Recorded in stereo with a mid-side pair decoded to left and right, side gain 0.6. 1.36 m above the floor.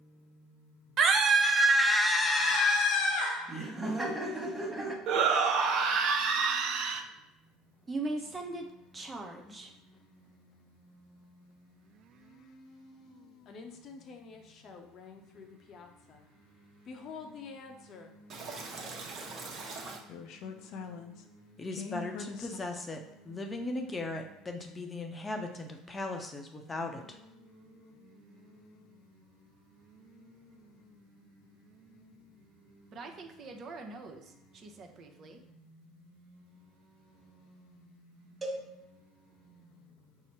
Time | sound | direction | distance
1.0 | a scream | 45° right | 1.0 m
3.5 | laughter | 5° right | 1.4 m
5.1 | a shout | 60° right | 0.7 m
7.9 | a woman speaking | 15° right | 0.8 m
13.4 | a woman speaking | 50° left | 0.8 m
18.3 | dripping | 45° right | 0.8 m
20.1 | a woman speaking | 65° left | 0.6 m
21.6 | a woman speaking | 20° left | 0.7 m
32.9 | a woman speaking | 45° right | 0.7 m
38.4 | a cowbell | 15° right | 1.7 m